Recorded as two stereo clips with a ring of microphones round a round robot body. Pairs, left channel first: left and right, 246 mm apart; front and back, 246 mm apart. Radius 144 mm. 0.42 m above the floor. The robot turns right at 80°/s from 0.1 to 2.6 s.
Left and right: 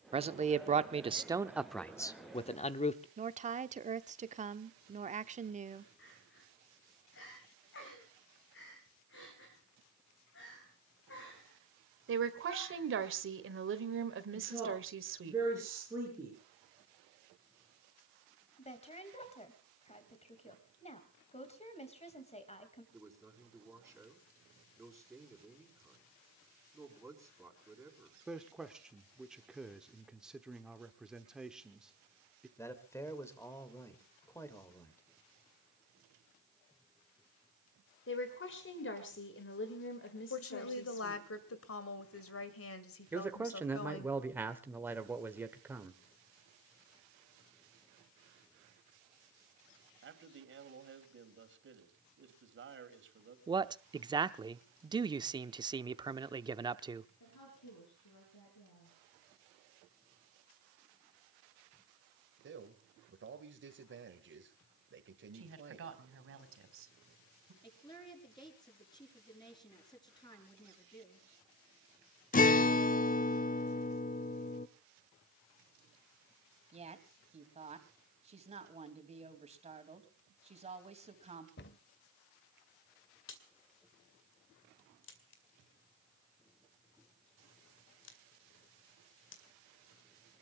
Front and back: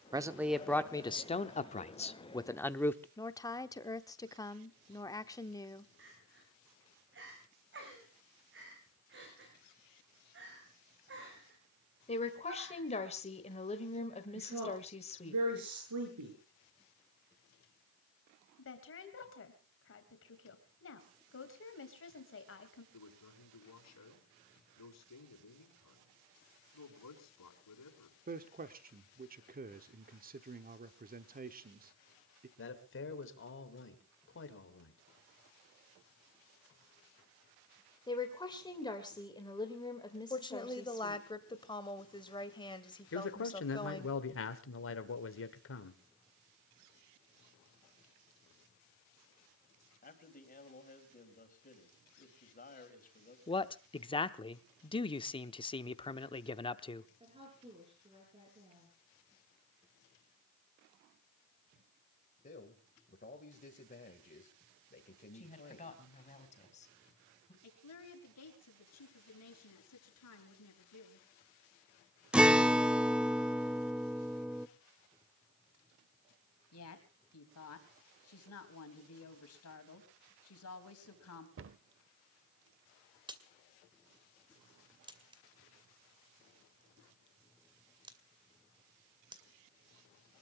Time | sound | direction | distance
0.1 | a man speaking | 125° right | 0.9 m
3.2 | a woman speaking | 65° right | 0.9 m
6.0 | crying | 140° left | 7 m
12.1 | a woman speaking | 65° right | 1.6 m
14.3 | a woman speaking | 170° right | 7 m
18.6 | a woman speaking | 30° left | 3 m
22.9 | a man speaking | straight ahead | 4.5 m
28.3 | a man speaking | 175° right | 1.2 m
32.6 | a man speaking | 15° left | 2.5 m
38.1 | a woman speaking | 70° left | 2.5 m
40.3 | a woman speaking | 70° left | 1.8 m
43.1 | a man speaking | 10° right | 1.5 m
50.0 | a man speaking | 55° right | 3.5 m
53.5 | a man speaking | 40° right | 0.8 m
57.2 | a woman speaking | 115° left | 6.5 m
62.4 | a man speaking | 55° right | 2 m
65.3 | a woman speaking | 65° right | 3.5 m
67.6 | a woman speaking | 15° left | 6 m
72.3 | a guitar | 95° left | 0.7 m
76.7 | a woman speaking | 25° right | 3 m
81.6 | a cupboard door | 140° left | 0.6 m
83.3 | a crack | 110° left | 2.5 m